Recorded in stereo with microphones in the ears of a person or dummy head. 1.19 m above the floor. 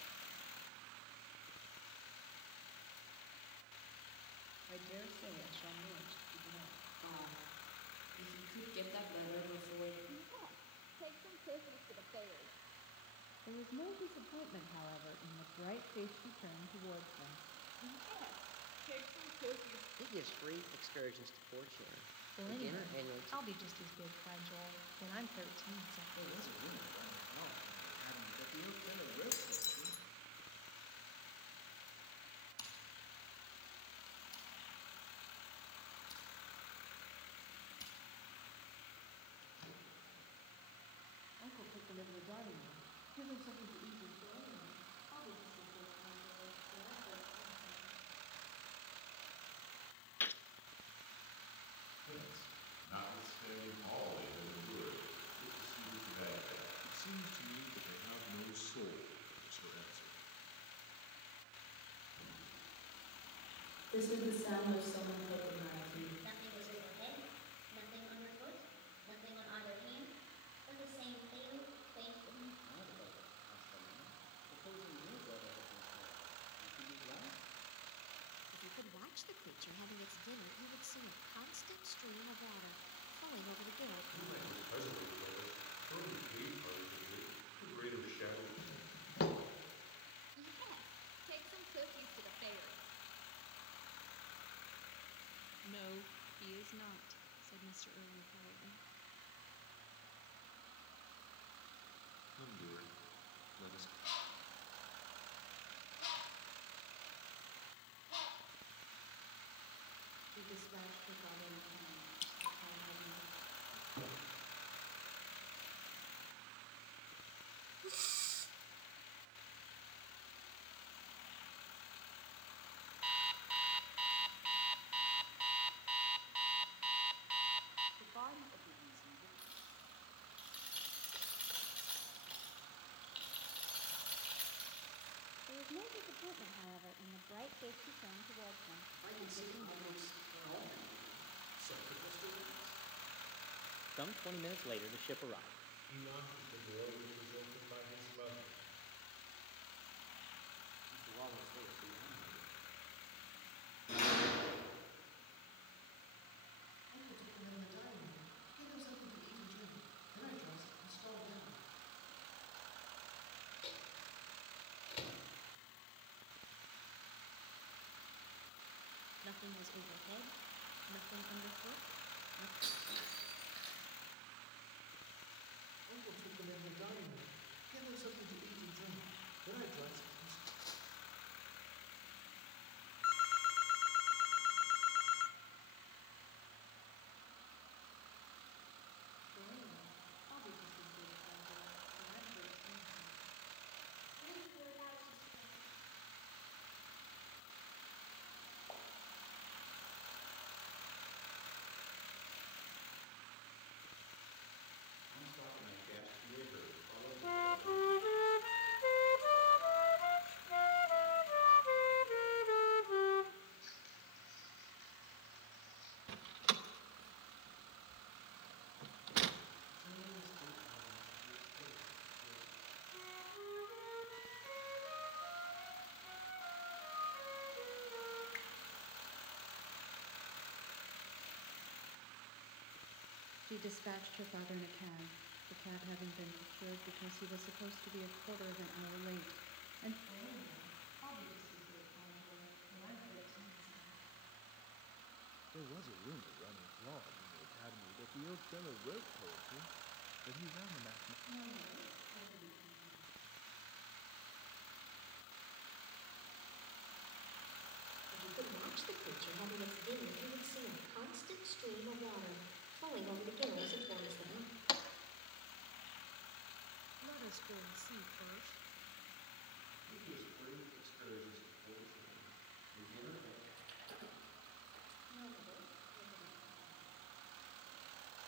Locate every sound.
4.7 s a woman speaking: 10° left (ahead or behind), 2 m; by 6.8 s 10° right (ahead or behind), 2.5 m
7.0 s a woman speaking: 80° left, 3 m
10.1 s a woman speaking: 15° right (ahead or behind), 0.8 m
13.5 s a woman speaking: 35° left (ahead or behind), 0.9 m
17.8 s a woman speaking: 35° right (ahead or behind), 1.9 m
20.0 s a man speaking: 45° right (ahead or behind), 1.0 m
22.4 s a woman speaking: centre (ahead or behind), 1.7 m
26.2 s a man speaking: 65° left (ahead or behind), 2 m
29.3 s dishes clattering: 15° left (ahead or behind), 0.6 m
32.6 s scissors: 20° left (ahead or behind), 3 m
39.4 s a drawer: 85° left, 4 m
41.4 s a man speaking: 5° right (ahead or behind), 2 m
44.2 s a woman speaking: 20° left (ahead or behind), 4 m
50.2 s a gunshot: 10° left (ahead or behind), 0.6 m
52.1 s a man speaking: 80° left, 8.5 m
56.8 s a man speaking: 70° left (ahead or behind), 2.0 m
62.2 s typing on a keyboard: 60° left (ahead or behind), 6 m
66.2 s a woman speaking: 30° right (ahead or behind), 7 m
72.2 s a man speaking: 35° left (ahead or behind), 3 m
78.5 s a woman speaking: 75° left (ahead or behind), 0.9 m
84.1 s a man speaking: 60° left (ahead or behind), 5 m
88.6 s a doorbell: 55° left (ahead or behind), 1.6 m
90.4 s a woman speaking: 70° right (ahead or behind), 1.1 m
95.6 s a woman speaking: 35° left (ahead or behind), 0.6 m
102.4 s a man speaking: 60° left (ahead or behind), 1.8 m
104.0 s a bird: 60° left (ahead or behind), 0.7 m
110.3 s a woman speaking: 60° right (ahead or behind), 4 m
112.2 s dripping: 30° left (ahead or behind), 0.8 m
113.7 s a cupboard door: 75° right (ahead or behind), 3.5 m
117.8 s breathing: 45° right (ahead or behind), 0.6 m
123.0 s an alarm clock: 10° right (ahead or behind), 1.2 m
128.0 s a woman speaking: 50° right (ahead or behind), 1.7 m
129.4 s keys jangling: 10° right (ahead or behind), 3 m
135.5 s a woman speaking: 5° right (ahead or behind), 0.8 m
138.9 s a man speaking: 70° right (ahead or behind), 5 m
144.0 s a man speaking: 5° left (ahead or behind), 0.6 m
145.9 s a man speaking: 45° right (ahead or behind), 5 m
150.9 s a man speaking: 45° right (ahead or behind), 3.5 m
153.9 s a door slam: 35° left (ahead or behind), 7 m
156.9 s a man speaking: 65° left (ahead or behind), 7.5 m
163.6 s a microwave: 35° left (ahead or behind), 3 m
169.2 s a woman speaking: 60° right (ahead or behind), 1.1 m
172.6 s breaking glass: 25° right (ahead or behind), 7.5 m
175.9 s a man speaking: 55° right (ahead or behind), 4.5 m
180.5 s a splash: 15° left (ahead or behind), 0.6 m
183.0 s a phone ringing: 70° left (ahead or behind), 0.7 m
189.3 s a woman speaking: 40° left (ahead or behind), 2.5 m
194.2 s a woman speaking: 40° left (ahead or behind), 9 m
198.7 s a pop: 25° left (ahead or behind), 4.5 m
205.1 s a man speaking: 60° left (ahead or behind), 4 m
207.2 s a flute: 40° left (ahead or behind), 0.5 m
213.4 s scissors: 50° left (ahead or behind), 4 m
216.1 s a door slam: 70° right (ahead or behind), 1.0 m
219.7 s a man speaking: 65° left (ahead or behind), 6.5 m
222.9 s a flute: 10° right (ahead or behind), 10 m
228.3 s a whoosh: 55° left (ahead or behind), 1.5 m
233.5 s a woman speaking: 45° right (ahead or behind), 1.6 m
240.1 s a woman speaking: 15° left (ahead or behind), 8 m
245.5 s a man speaking: centre (ahead or behind), 0.6 m
251.3 s a woman speaking: 35° right (ahead or behind), 6.5 m
258.1 s a woman speaking: 35° right (ahead or behind), 4 m
263.4 s a clunk: 25° left (ahead or behind), 1.3 m
267.0 s a woman speaking: 85° right, 1.0 m
269.9 s a man speaking: 50° right (ahead or behind), 6 m
273.4 s typing on a keyboard: 50° right (ahead or behind), 8.5 m
275.1 s a woman speaking: 10° right (ahead or behind), 4 m